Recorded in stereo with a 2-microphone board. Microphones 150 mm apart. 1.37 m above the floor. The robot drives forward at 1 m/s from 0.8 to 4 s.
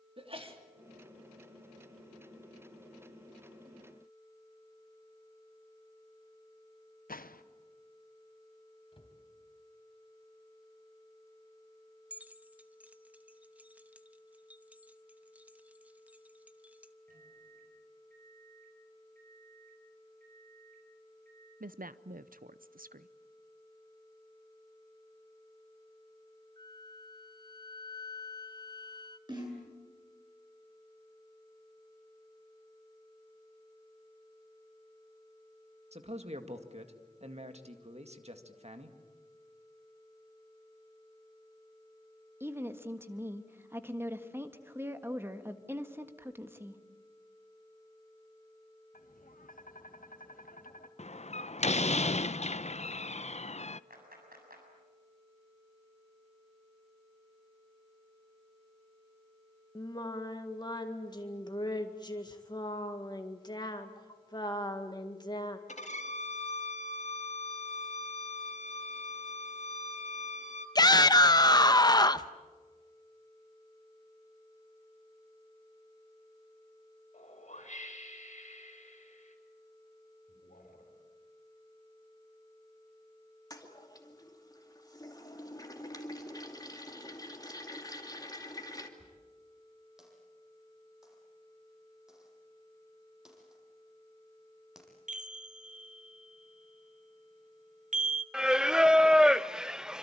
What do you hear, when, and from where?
0.2 s a sneeze: 40° right (ahead or behind), 3.5 m
7.1 s a gunshot: 70° left (ahead or behind), 0.9 m
8.9 s a cupboard door: 35° left (ahead or behind), 3.5 m
12.1 s keys jangling: 10° right (ahead or behind), 0.9 m
17.1 s a microwave: 65° right (ahead or behind), 8 m
21.6 s a woman speaking: 70° right (ahead or behind), 0.6 m
26.6 s a flute: 30° left (ahead or behind), 0.7 m
29.3 s a snare drum: 30° right (ahead or behind), 9.5 m
35.9 s a man speaking: 45° right (ahead or behind), 1.9 m
42.4 s a woman speaking: 15° right (ahead or behind), 1.6 m
48.9 s tapping: 65° left (ahead or behind), 1.8 m
51.0 s a door slam: 50° left (ahead or behind), 0.6 m
53.9 s a clap: 75° right (ahead or behind), 7 m
59.8 s singing: 30° left (ahead or behind), 1.9 m
65.7 s a violin: 50° left (ahead or behind), 3 m
70.8 s a shout: 25° left (ahead or behind), 1.0 m
77.1 s a whoosh: 50° left (ahead or behind), 4.5 m
80.3 s a man speaking: 70° left (ahead or behind), 4 m
83.5 s a toilet flushing: 25° left (ahead or behind), 2.5 m
89.0 s a dropped coin: 5° right (ahead or behind), 5.5 m
95.1 s a chime: 55° right (ahead or behind), 0.9 m
98.3 s singing: 5° right (ahead or behind), 0.5 m